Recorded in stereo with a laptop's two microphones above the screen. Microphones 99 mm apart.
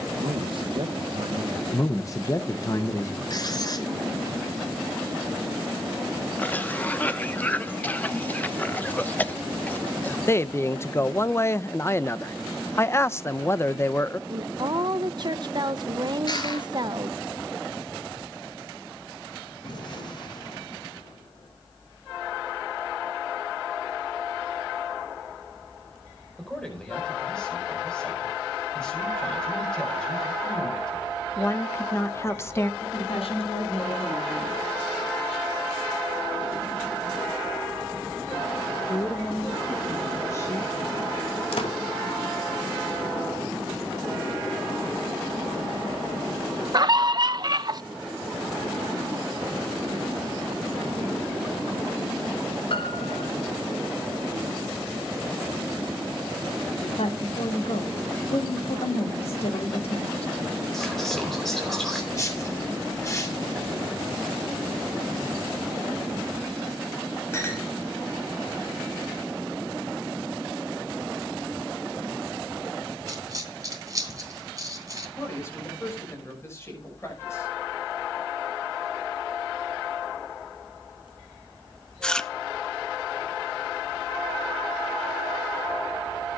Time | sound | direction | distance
0.2 | a man speaking | 55° right (ahead or behind) | 1.1 m
1.7 | a man speaking | 35° left (ahead or behind) | 0.7 m
3.3 | writing | 40° left (ahead or behind) | 2.5 m
6.4 | a cough | 15° left (ahead or behind) | 1.2 m
10.3 | a man speaking | 25° left (ahead or behind) | 0.7 m
14.3 | a woman speaking | 45° right (ahead or behind) | 0.7 m
16.3 | crushing | 45° left (ahead or behind) | 4 m
19.6 | a gunshot | 50° left (ahead or behind) | 3 m
26.4 | a man speaking | 10° left (ahead or behind) | 5 m
31.4 | a woman speaking | 25° left (ahead or behind) | 0.9 m
32.8 | a woman speaking | 75° left (ahead or behind) | 8 m
38.9 | a woman speaking | 30° left (ahead or behind) | 1.9 m
41.5 | a door slam | 75° left (ahead or behind) | 2.5 m
46.7 | a scream | 45° right (ahead or behind) | 0.8 m
52.7 | a piano | 60° left (ahead or behind) | 1.2 m
57.0 | a woman speaking | 85° left | 2.5 m
60.7 | whispering | 5° left (ahead or behind) | 4 m
62.1 | a whoosh | 30° left (ahead or behind) | 5.5 m
67.3 | a clink | 25° left (ahead or behind) | 4.5 m
73.1 | a dropped coin | 35° right (ahead or behind) | 3 m
75.2 | a man speaking | 30° left (ahead or behind) | 6 m
82.0 | chewing | 10° left (ahead or behind) | 0.6 m